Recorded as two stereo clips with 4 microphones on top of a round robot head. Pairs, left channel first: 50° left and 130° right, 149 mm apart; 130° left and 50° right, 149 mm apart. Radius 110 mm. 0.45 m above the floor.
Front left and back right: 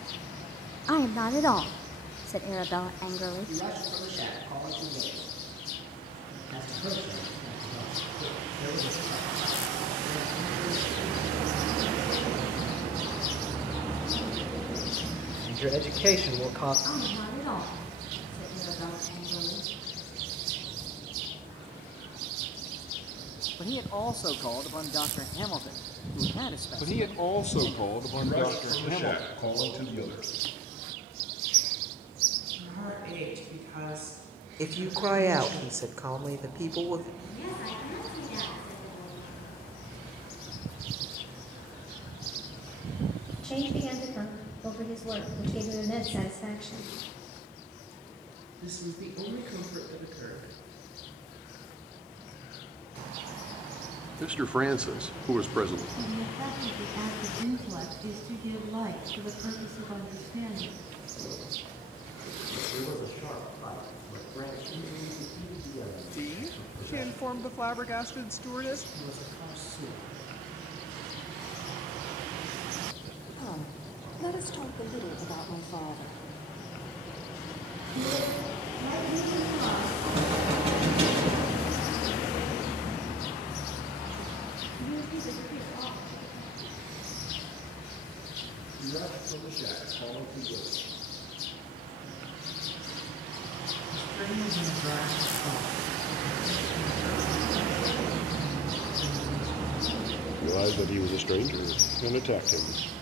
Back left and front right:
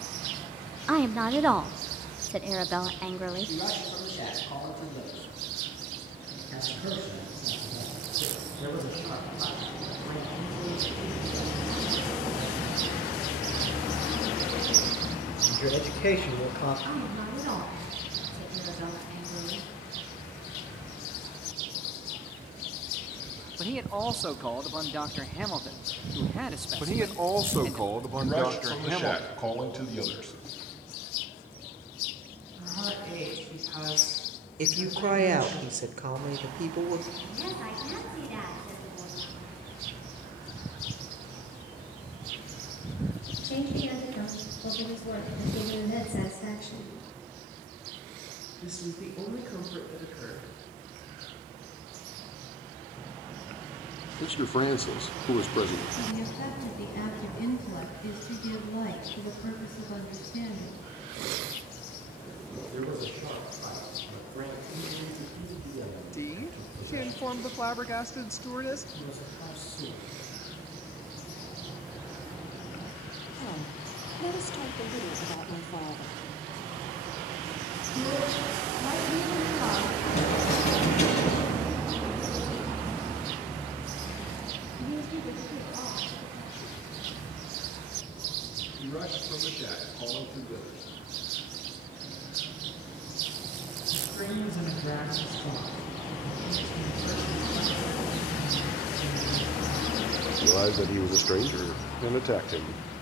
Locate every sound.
0.9 s a woman speaking: 20° left, 0.8 m
3.5 s a man speaking: 175° right, 5.5 m
6.5 s a man speaking: 75° right, 8.5 m
8.6 s a man speaking: 110° right, 6.5 m
15.4 s a man speaking: 140° left, 1.7 m
16.9 s a woman speaking: 15° right, 5 m
23.6 s a man speaking: 35° left, 0.9 m
26.8 s a man speaking: 25° left, 1.1 m
28.2 s a man speaking: 45° left, 3.5 m
32.6 s a woman speaking: 125° right, 7 m
34.6 s a woman speaking: 60° right, 1.7 m
37.2 s a woman speaking: 35° left, 8 m
43.4 s a woman speaking: 135° left, 3 m
48.6 s a woman speaking: 135° right, 7 m
54.2 s a man speaking: 150° left, 1.2 m
56.0 s a woman speaking: 155° left, 5 m
62.7 s a man speaking: 15° right, 8 m
66.1 s a woman speaking: 95° left, 0.9 m
68.9 s a man speaking: straight behind, 4.5 m
73.4 s a woman speaking: 100° left, 2.0 m
78.0 s a woman speaking: 120° right, 4.5 m
80.0 s knocking: 175° left, 5.5 m
84.8 s a woman speaking: 15° left, 8.5 m
88.8 s a man speaking: 35° left, 6.5 m
93.9 s a woman speaking: 160° left, 4.5 m
100.4 s a man speaking: 70° left, 1.0 m